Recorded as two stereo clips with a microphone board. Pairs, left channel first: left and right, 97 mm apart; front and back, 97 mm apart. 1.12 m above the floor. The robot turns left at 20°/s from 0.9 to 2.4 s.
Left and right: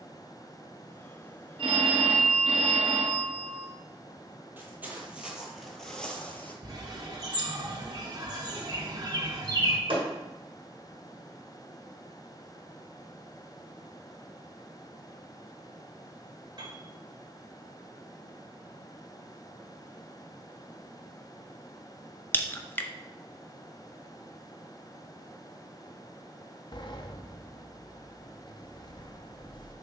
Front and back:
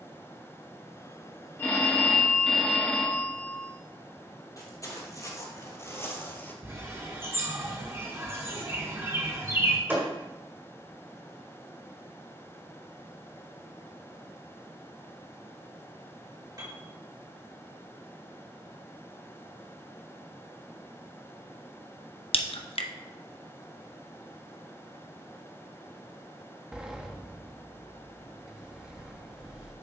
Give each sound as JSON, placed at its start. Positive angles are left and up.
{"t": 1.6, "sound": "a phone ringing", "azimuth_deg": -65, "distance_m": 1.4}
{"t": 4.6, "sound": "footsteps", "azimuth_deg": -30, "distance_m": 1.5}
{"t": 6.6, "sound": "a bird", "azimuth_deg": -125, "distance_m": 1.0}
{"t": 9.9, "sound": "a thud", "azimuth_deg": -110, "distance_m": 1.8}
{"t": 16.6, "sound": "a piano", "azimuth_deg": -130, "distance_m": 2.0}
{"t": 22.3, "sound": "a crack", "azimuth_deg": 20, "distance_m": 0.5}
{"t": 26.7, "sound": "a sliding door", "azimuth_deg": 100, "distance_m": 0.6}